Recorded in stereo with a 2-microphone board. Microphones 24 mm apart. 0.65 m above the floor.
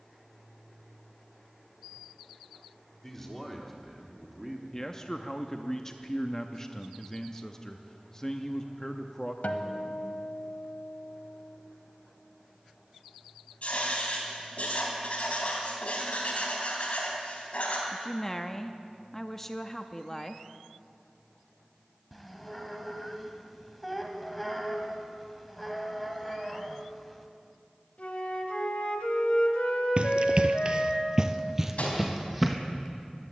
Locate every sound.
3.0 s a man speaking: 10° left (ahead or behind), 2 m; by 4.6 s 15° right (ahead or behind), 1.5 m
4.7 s a man speaking: 20° left (ahead or behind), 0.7 m
9.4 s a guitar: 75° left (ahead or behind), 1.2 m
13.6 s writing: 60° left (ahead or behind), 3.5 m
17.9 s a woman speaking: 10° left (ahead or behind), 0.6 m
22.1 s a squeak: 5° left (ahead or behind), 1.3 m
28.0 s a flute: 60° left (ahead or behind), 1.8 m
30.0 s running footsteps: 40° right (ahead or behind), 0.9 m; by 32.6 s 5° right (ahead or behind), 1.5 m
31.8 s a microwave: 65° left (ahead or behind), 4.5 m